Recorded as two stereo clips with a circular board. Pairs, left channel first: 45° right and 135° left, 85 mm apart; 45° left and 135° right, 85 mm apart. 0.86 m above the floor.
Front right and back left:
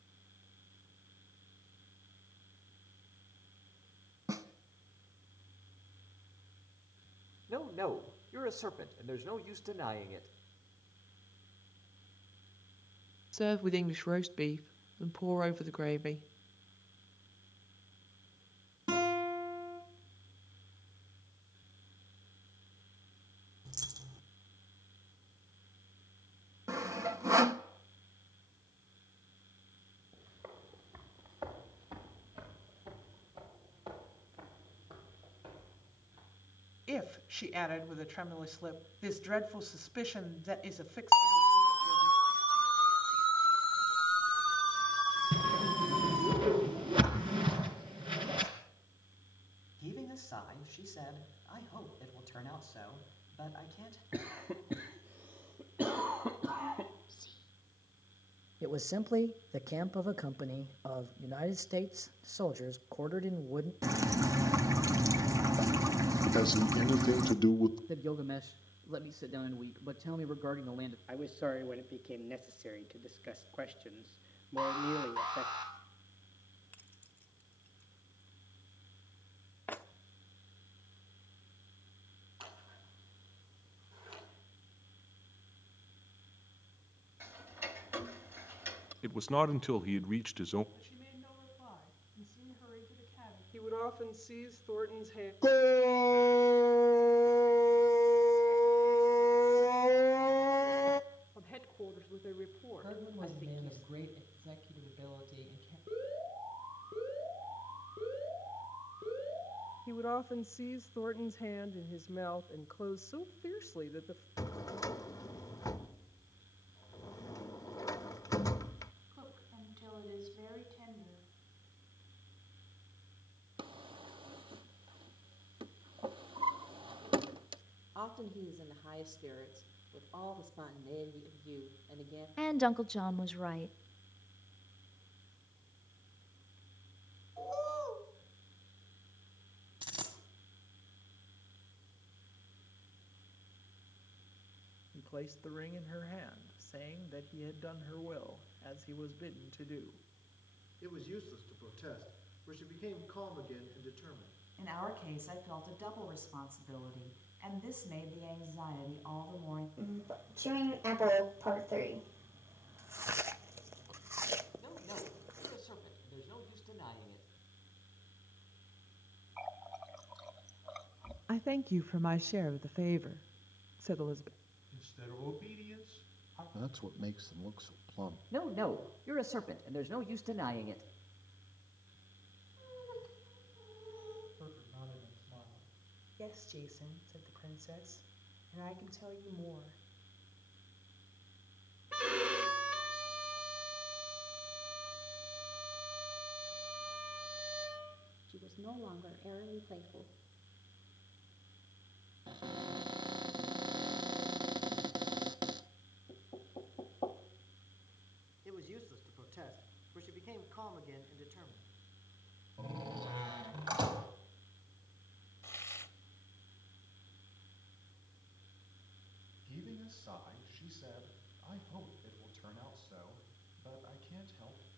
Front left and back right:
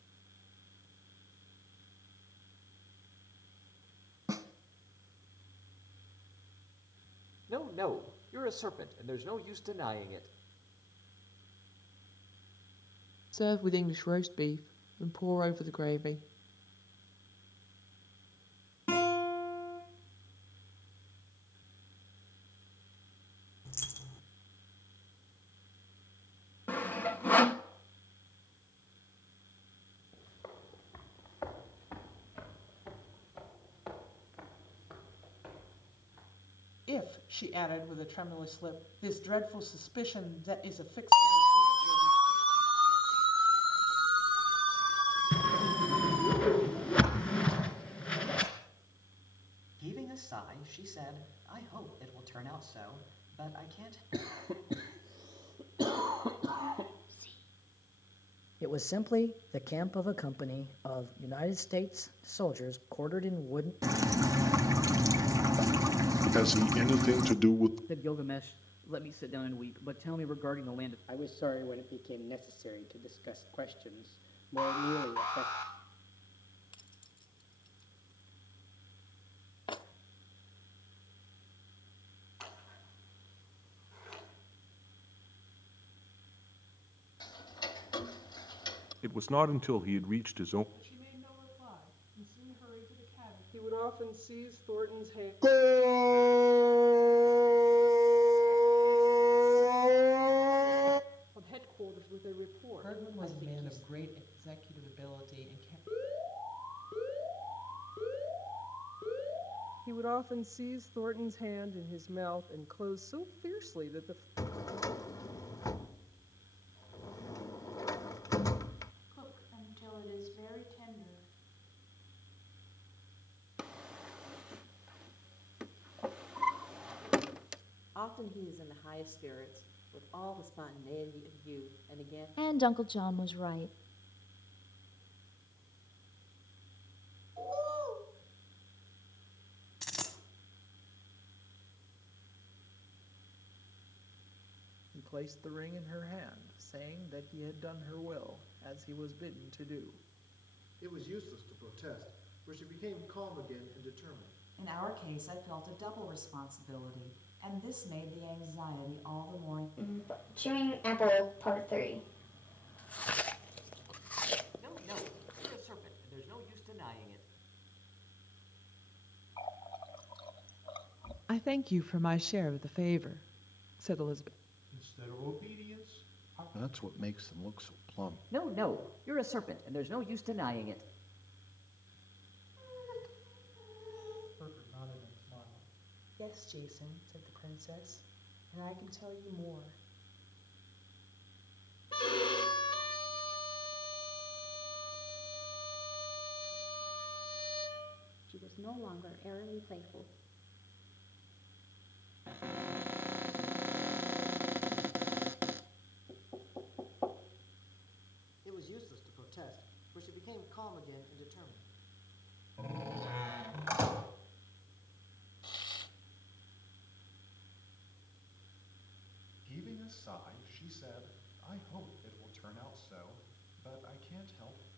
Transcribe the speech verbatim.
No, no, you're a serpent, and there's no use denying it. Serve with English roast beef and pour over the gravy. If, she added with a tremulous lip, this dreadful suspicion that is affixed to Heaving a sigh, she said, I hope it will turn out so, but I can't... It was simply the camp of a company of United States soldiers quartered in wooden... Has he anything to do with... Said Gilgamesh, let me sit down and weep, but tell me regarding the land of... I was sorry when it became necessary to discuss questions more nearly affect... It was not until he had reached his own... She made no reply, and seeing her into the cabin, he would often seize Thornton's hand... of headquarters with a report. Herdman was a man of great executive ability and kept... He would often seize Thornton's hand in his mouth and close so fiercely that the... Until it is very tender. Often he was in the highest spirits, with all the spontaneity of youth, and again... And Uncle John was right. He placed the ring in her hand, saying that he had done her will, as he was bidden to do. It was useless to protest, for she became calm again and determined. In our case, I felt a double responsibility, and this made the anxiety all the more... Chewing Apple, Part three. No, no, you're a serpent, and there's no use denying it. I thank you for my share of the favor, said Elizabeth. Instead of obedience? That's what makes them look so plump. No, no, you're a serpent, and there's no use denying it. Parker nodded and smiled. Yes, Jason, said the princess, and I can tell you more. She was no longer airily playful. It was useless to protest, for she became calm again and determined. Heaving a sigh, she said, I hope it will turn out so, but I can't help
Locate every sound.
4.3 s a snare drum: straight behind, 1.5 m
7.5 s a man speaking: 175° right, 1.9 m
13.3 s a woman speaking: 55° left, 0.6 m
18.9 s a guitar: 110° left, 8.5 m
23.6 s a dropped coin: 105° left, 0.7 m
26.7 s sawing: 105° left, 1.0 m
30.1 s footsteps: 90° left, 5.5 m; by 36.3 s 150° left, 10 m
36.9 s a woman speaking: 55° left, 1.8 m
41.1 s a siren: 100° right, 4.5 m; by 46.3 s 135° right, 11.5 m
45.3 s a whoosh: 120° left, 4 m
49.8 s a man speaking: 100° right, 5.5 m
54.1 s a cough: 155° right, 2 m
57.1 s whispering: 25° right, 0.7 m
58.6 s a man speaking: 95° left, 0.9 m
63.8 s dripping: straight behind, 1.4 m
66.3 s a man speaking: 40° right, 1.2 m
67.9 s a man speaking: 100° left, 0.9 m
71.1 s a man speaking: 60° left, 1.1 m
74.6 s an alarm: 105° left, 6.5 m
76.7 s keys jangling: 25° left, 0.9 m
82.4 s scissors: 130° left, 10 m
87.2 s ticking: 75° left, 1.5 m
89.0 s a man speaking: 145° right, 0.7 m
90.7 s a woman speaking: 130° right, 5.5 m
93.5 s a woman speaking: 135° right, 2 m
95.4 s a shout: 95° right, 0.6 m
101.3 s a woman speaking: 115° right, 2 m
102.8 s a woman speaking: 140° left, 5.5 m
105.9 s an alarm: 130° left, 6.5 m
109.9 s a woman speaking: 95° right, 0.8 m
114.4 s a drawer: straight ahead, 0.8 m
119.1 s a woman speaking: 100° left, 7 m
123.6 s a drawer: 145° left, 0.6 m
128.0 s a woman speaking: 110° left, 2.5 m
132.4 s a woman speaking: 40° left, 0.7 m
137.4 s a bird: 135° right, 3.5 m
139.8 s a dropped coin: 130° left, 2 m
144.9 s a man speaking: 100° right, 1.5 m
150.8 s a man speaking: 125° right, 9 m
154.6 s a woman speaking: 160° right, 6 m
159.8 s chewing: 105° left, 0.7 m
164.6 s a man speaking: 75° right, 3 m
169.4 s a running tap: 50° left, 1.0 m
171.3 s a woman speaking: 150° left, 0.6 m
174.7 s a man speaking: 145° right, 6 m
176.5 s a man speaking: 120° left, 1.2 m
178.3 s a man speaking: straight behind, 1.5 m
182.6 s laughter: 140° left, 7.5 m
184.4 s a man speaking: 125° left, 4.5 m
186.2 s a woman speaking: 170° right, 3.5 m
191.9 s a violin: 65° left, 2.5 m
198.3 s a woman speaking: 115° left, 2 m
202.3 s a cupboard door: 160° left, 0.6 m
206.1 s knocking: 35° right, 1.3 m
208.4 s a man speaking: 75° left, 3 m
212.6 s a door slam: 165° left, 4.5 m
215.4 s a hiss: 15° left, 1.1 m
219.4 s a man speaking: 125° left, 5.5 m